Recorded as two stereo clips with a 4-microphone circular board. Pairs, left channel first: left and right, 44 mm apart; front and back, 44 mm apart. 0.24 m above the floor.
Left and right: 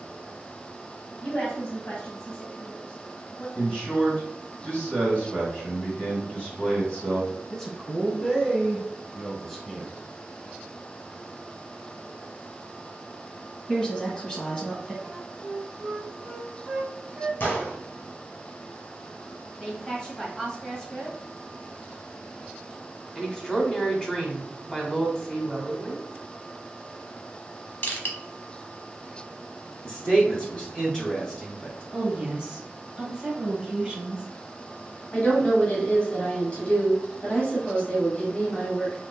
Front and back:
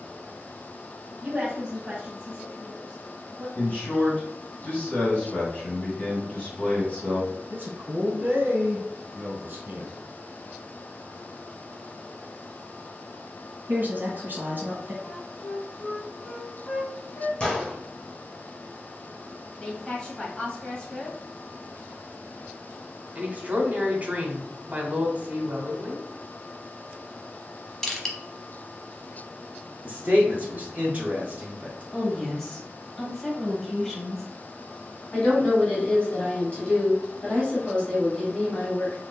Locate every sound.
1.2 s a woman speaking: 120° left, 1.2 m
3.5 s a man speaking: 40° left, 1.6 m
7.5 s a man speaking: 170° left, 1.4 m
13.7 s a woman speaking: 155° left, 1.6 m
15.0 s a flute: 25° right, 1.5 m
17.4 s a gunshot: 60° left, 1.3 m
19.6 s a woman speaking: 40° left, 1.0 m
23.1 s a woman speaking: 150° left, 1.1 m
27.8 s crushing: 75° left, 0.9 m
29.8 s a man speaking: 140° left, 1.7 m
31.9 s a woman speaking: 65° right, 1.5 m
35.1 s a woman speaking: 40° left, 1.4 m